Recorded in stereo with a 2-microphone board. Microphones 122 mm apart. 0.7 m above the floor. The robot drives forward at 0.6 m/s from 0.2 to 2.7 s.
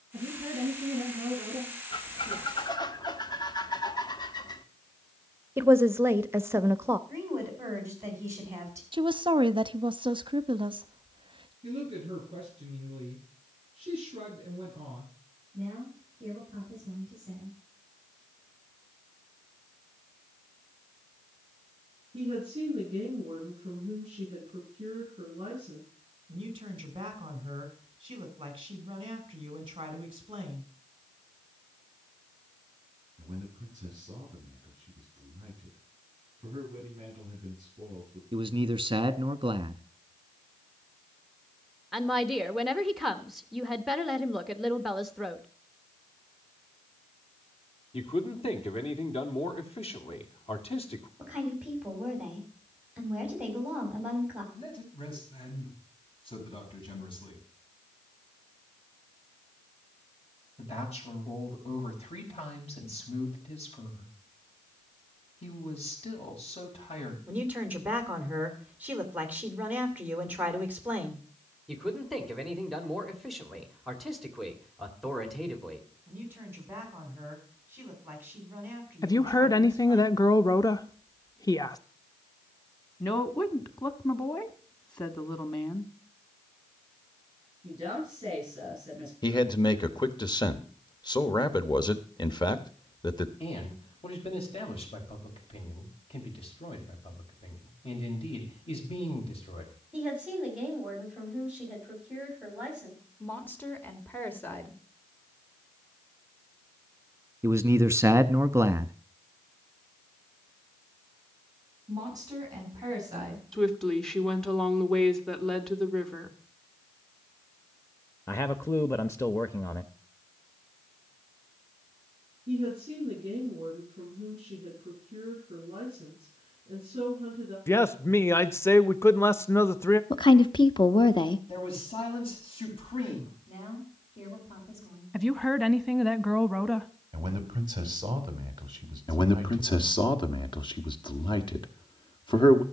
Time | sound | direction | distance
0.1 | a woman speaking | 30° right (ahead or behind) | 10 m
1.9 | a squeak | 45° left (ahead or behind) | 0.6 m
5.6 | a woman speaking | 20° right (ahead or behind) | 0.6 m
7.1 | a woman speaking | 25° right (ahead or behind) | 4.5 m
8.9 | a woman speaking | 45° right (ahead or behind) | 0.6 m
11.6 | a woman speaking | 40° right (ahead or behind) | 10 m
15.5 | a woman speaking | 30° right (ahead or behind) | 8.5 m
22.1 | a woman speaking | 40° right (ahead or behind) | 9.5 m
26.3 | a man speaking | 45° right (ahead or behind) | 3.5 m
33.2 | a man speaking | 35° right (ahead or behind) | 9.5 m
38.3 | a man speaking | 40° right (ahead or behind) | 0.9 m
41.9 | a woman speaking | centre (ahead or behind) | 0.8 m
47.9 | a man speaking | 55° left (ahead or behind) | 1.9 m
51.2 | a woman speaking | 10° right (ahead or behind) | 5 m
54.5 | a man speaking | 45° left (ahead or behind) | 5.5 m
60.6 | a woman speaking | 55° left (ahead or behind) | 4.5 m
67.3 | a man speaking | 15° right (ahead or behind) | 2.5 m
71.7 | a man speaking | centre (ahead or behind) | 2 m
76.1 | a man speaking | 15° right (ahead or behind) | 5 m
79.0 | a woman speaking | 30° left (ahead or behind) | 0.6 m
83.0 | a woman speaking | 35° left (ahead or behind) | 1.1 m
87.6 | a woman speaking | 40° right (ahead or behind) | 8.5 m
89.2 | a man speaking | 35° left (ahead or behind) | 0.9 m
93.4 | a man speaking | 50° left (ahead or behind) | 4 m
99.9 | a woman speaking | 10° right (ahead or behind) | 5.5 m
103.2 | a woman speaking | 15° left (ahead or behind) | 1.9 m
107.4 | a man speaking | 20° right (ahead or behind) | 0.7 m
111.9 | a woman speaking | 30° right (ahead or behind) | 7 m
113.5 | a woman speaking | 5° left (ahead or behind) | 1.6 m
118.3 | a man speaking | 20° left (ahead or behind) | 0.5 m
122.5 | a woman speaking | 40° right (ahead or behind) | 9.5 m
127.7 | a man speaking | 20° left (ahead or behind) | 0.6 m
130.1 | a woman speaking | 40° left (ahead or behind) | 0.7 m
131.5 | a man speaking | 50° left (ahead or behind) | 5 m
133.5 | a woman speaking | 65° left (ahead or behind) | 4.5 m
135.1 | a woman speaking | centre (ahead or behind) | 0.7 m
137.1 | a man speaking | 35° right (ahead or behind) | 2 m
139.1 | a man speaking | 40° left (ahead or behind) | 1.2 m